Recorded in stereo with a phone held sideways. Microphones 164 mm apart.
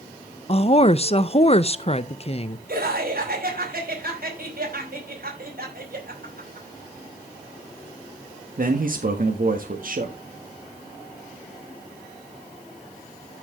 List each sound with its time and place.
0.5 s a woman speaking: 40° left (ahead or behind), 0.6 m
2.7 s laughter: 65° right (ahead or behind), 5 m
8.6 s a man speaking: 60° right (ahead or behind), 1.6 m